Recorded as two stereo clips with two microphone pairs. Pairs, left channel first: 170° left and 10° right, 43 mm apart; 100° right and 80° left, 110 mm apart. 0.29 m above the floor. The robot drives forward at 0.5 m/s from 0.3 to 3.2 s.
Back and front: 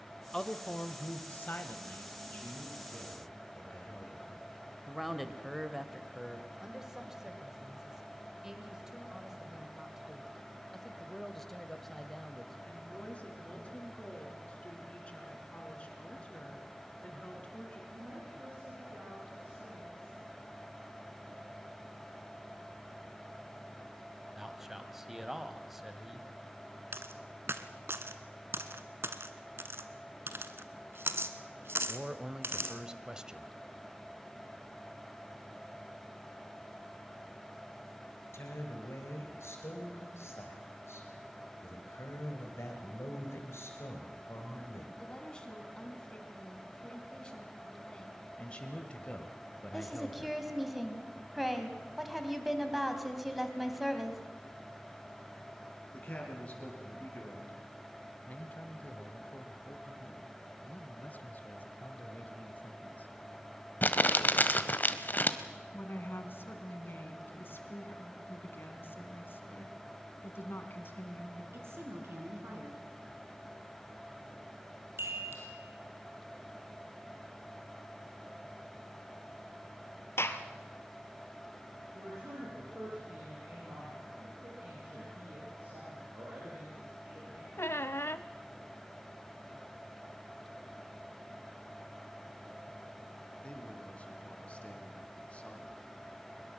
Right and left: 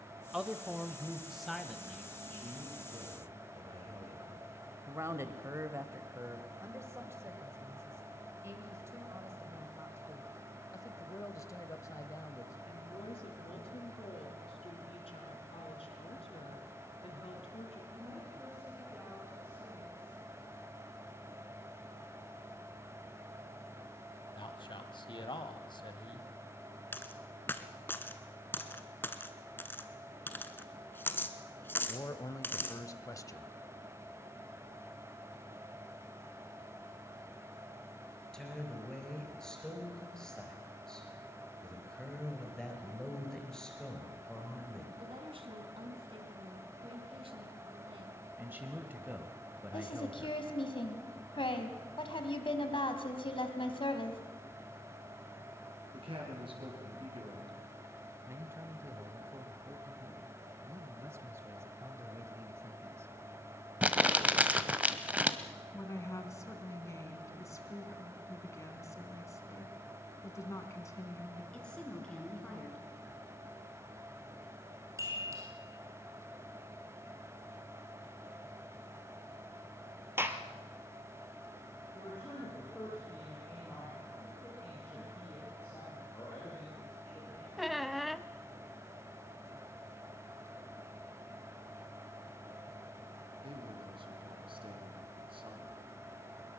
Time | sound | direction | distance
0.3 | a man speaking | 145° left | 1.0 m
2.2 | a man speaking | 100° left | 7.5 m
4.9 | a man speaking | 80° left | 1.1 m
6.6 | a woman speaking | 55° left | 1.6 m
10.7 | a man speaking | 110° right | 1.3 m
12.7 | a woman speaking | 125° right | 4 m
17.9 | a woman speaking | 10° left | 5.5 m
24.4 | a man speaking | 90° right | 1.8 m
26.9 | a dropped coin | 30° right | 1.1 m
31.9 | a man speaking | 70° right | 1.0 m
38.3 | a woman speaking | 175° left | 4 m
45.0 | a woman speaking | 105° left | 3 m
48.4 | a man speaking | 135° left | 1.2 m
49.7 | a woman speaking | 95° right | 2.5 m
55.9 | a man speaking | 115° left | 4.5 m
58.3 | a man speaking | 140° left | 1.4 m
63.8 | crumpling | 150° left | 1.0 m
65.7 | a woman speaking | 160° right | 2.5 m
71.5 | a woman speaking | 20° right | 4.5 m
75.0 | a chime | 15° left | 3.5 m
80.2 | a gunshot | 145° left | 1.3 m
81.9 | a woman speaking | 30° right | 6.5 m
87.6 | a squeak | 165° left | 0.6 m
93.4 | a man speaking | 110° left | 2.5 m